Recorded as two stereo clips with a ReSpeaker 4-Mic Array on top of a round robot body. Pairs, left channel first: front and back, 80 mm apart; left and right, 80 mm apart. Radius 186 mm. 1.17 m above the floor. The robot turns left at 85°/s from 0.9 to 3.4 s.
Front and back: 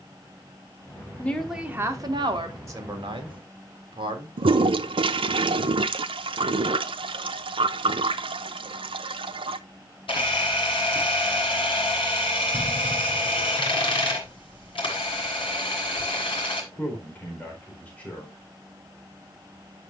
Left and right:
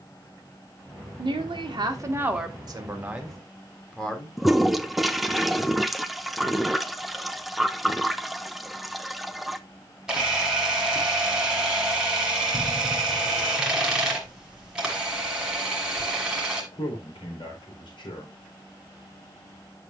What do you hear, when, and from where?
1.2 s a woman speaking: 70° right, 1.8 m; by 2.6 s 175° left, 1.8 m
2.7 s a man speaking: 130° right, 1.9 m; by 4.3 s 170° left, 1.9 m
4.4 s a toilet flushing: straight behind, 0.5 m
10.1 s a camera shutter: 5° right, 1.5 m
16.7 s a man speaking: 75° left, 4 m